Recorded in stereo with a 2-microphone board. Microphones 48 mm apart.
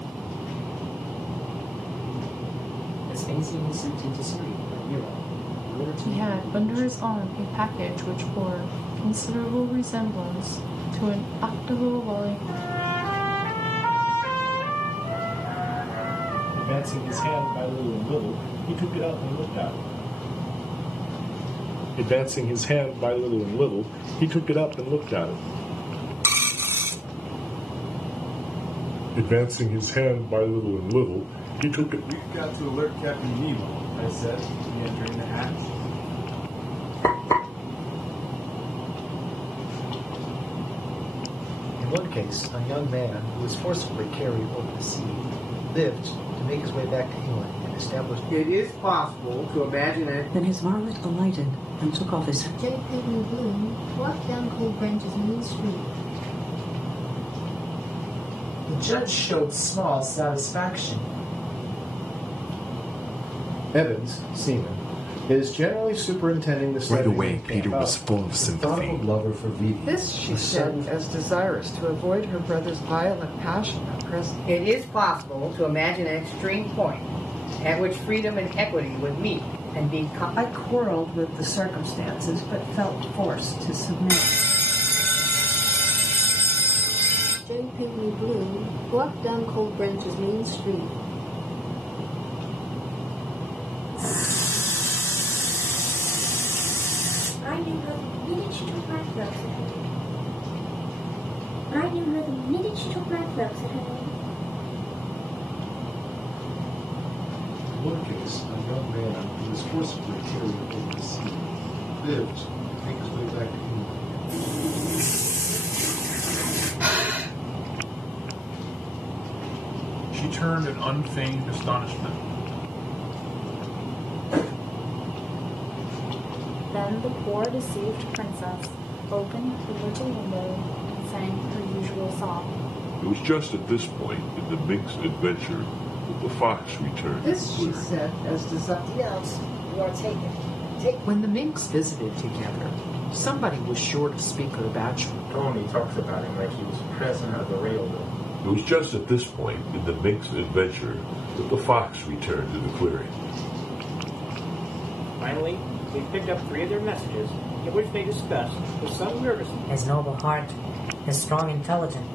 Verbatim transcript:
He had under his arm a package which bore considerable resemblance to an octavo volume. Advancing his hand by little and little, he took it up and looked at it. Advancing his hand by little and little, he took it up and looked at it. Advancing his hand by little and little, he took it. We've got to alert Captain Nemo, I said, entering the hatch. In one case, a young man who was forcibly carried over the sea lived to make his way back to England and establish. It is possible to imagine it. Then his varlet alighted and took off his. J. Pittman Bloom walked down Cold Branch's main street. The judge showed small satisfaction. Evans, seaman, is generally superintending the right away. Peter was full of sympathy. Lover for this, she said, as desirous to avoid her brother's violent passion at present. It is possible to imagine an extreme point at which freedom and equity would meet and be. I quarreled with the circumstances, but felt forced to submit. J. Pittman Bloom walked down Cold Branch's main street. I knew her the minute she took my clothes at her name. I knew her the minute she took my clothes at her name. In one case, a young man who was forcibly carried over the sea lived to make his way back to England. She turned in unfeigned astonishment. Then the poor deceived princess opened the little window and sang her usual song. It was just at this point in the mixed adventure that the fox returned. This, she said, as to something else, you are taken. Take. When the Minks visited together, somebody was sure to speak of the bachelor. Tony talks about him like he was president of the railroad. It was just at this point in the mixed adventure that the fox returned to the clearing. Finally, we picked up three of their messages, in which they discussed, with some nervousness, his noble heart, his strong intelligence,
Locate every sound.
3.1 s a man speaking: 30° left (ahead or behind), 3.5 m; by 7.0 s 60° left (ahead or behind), 5.5 m
6.0 s a woman speaking: 35° right (ahead or behind), 1.0 m
12.5 s a trumpet: 60° left (ahead or behind), 3.5 m
16.6 s a man speaking: 70° left (ahead or behind), 5 m
22.0 s a man speaking: 20° left (ahead or behind), 0.8 m
26.2 s a dropped coin: 50° right (ahead or behind), 0.6 m
29.2 s a man speaking: 45° right (ahead or behind), 1.1 m
32.1 s a man speaking: 60° left (ahead or behind), 2.5 m
37.0 s frying: 85° left, 1.9 m
41.8 s a man speaking: 25° left (ahead or behind), 1.8 m
48.3 s a man speaking: 70° left (ahead or behind), 3.5 m
50.3 s a woman speaking: 20° right (ahead or behind), 1.2 m
52.6 s a woman speaking: 60° left (ahead or behind), 4 m
58.7 s a woman speaking: 65° left (ahead or behind), 3.5 m
63.7 s a man speaking: 5° right (ahead or behind), 1.1 m
66.9 s a man speaking: 10° left (ahead or behind), 0.8 m
68.3 s a man speaking: 50° left (ahead or behind), 6.5 m
69.9 s a woman speaking: 25° right (ahead or behind), 1.0 m
74.5 s a man speaking: 35° left (ahead or behind), 1.6 m
80.4 s a woman speaking: 60° left (ahead or behind), 2 m
84.1 s a bell: 50° left (ahead or behind), 1.4 m
87.5 s a woman speaking: 40° right (ahead or behind), 1.3 m
94.0 s a running tap: 65° left (ahead or behind), 1.9 m
97.4 s a woman speaking: 50° left (ahead or behind), 6.5 m
101.7 s a woman speaking: 20° left (ahead or behind), 4.5 m
107.7 s a man speaking: 30° left (ahead or behind), 5.5 m
114.3 s a running tap: 75° left (ahead or behind), 4.5 m
116.8 s breathing: 30° right (ahead or behind), 1.0 m
120.1 s a man speaking: 15° left (ahead or behind), 2 m
124.3 s a thud: 50° left (ahead or behind), 4.5 m
126.7 s a woman speaking: 10° left (ahead or behind), 1.4 m
133.0 s a man speaking: 25° left (ahead or behind), 0.8 m
137.2 s a woman speaking: 70° left (ahead or behind), 3.5 m
138.9 s a man speaking: 60° left (ahead or behind), 6.5 m
141.1 s a woman speaking: 25° left (ahead or behind), 0.9 m
145.3 s a man speaking: 60° left (ahead or behind), 4.5 m
148.4 s a man speaking: 35° right (ahead or behind), 1.3 m
155.2 s a man speaking: 30° right (ahead or behind), 1.3 m
159.7 s a man speaking: 50° left (ahead or behind), 1.4 m